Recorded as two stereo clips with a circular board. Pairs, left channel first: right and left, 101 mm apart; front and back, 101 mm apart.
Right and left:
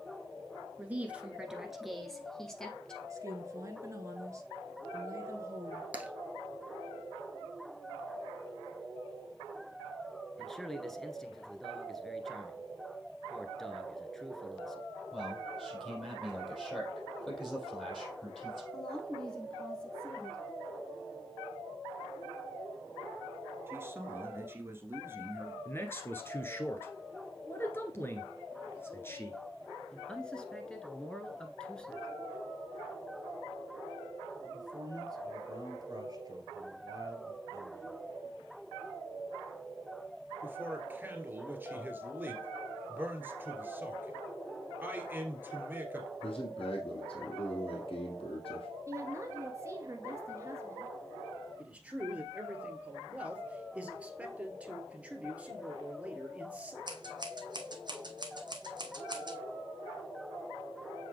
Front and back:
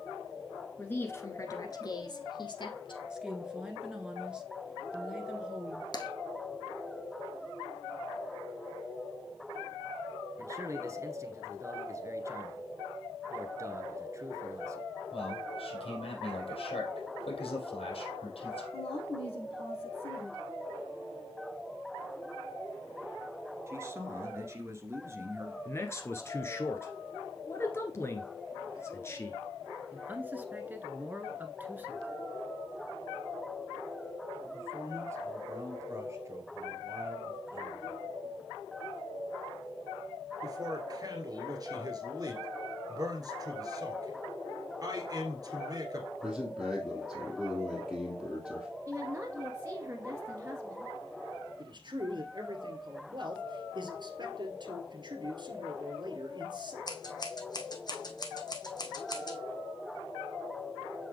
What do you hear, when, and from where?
0.8 s a woman speaking: 45° left, 1.1 m; by 3.0 s 10° right, 1.8 m
3.1 s a woman speaking: 105° left, 1.3 m
5.9 s tapping: 20° left, 1.2 m
10.4 s a man speaking: 175° right, 1.2 m
15.1 s a man speaking: 5° right, 3.5 m
18.7 s a woman speaking: 10° right, 5.5 m
23.7 s a man speaking: 140° left, 1.5 m
25.6 s a man speaking: 40° right, 1.4 m
29.9 s a man speaking: 160° right, 1.1 m
34.4 s a man speaking: 125° left, 1.9 m
40.4 s a man speaking: 150° left, 1.8 m
46.2 s a man speaking: 80° right, 1.9 m
48.9 s a woman speaking: 135° left, 1.5 m
51.6 s a man speaking: 165° left, 1.7 m
56.9 s scissors: 45° left, 1.1 m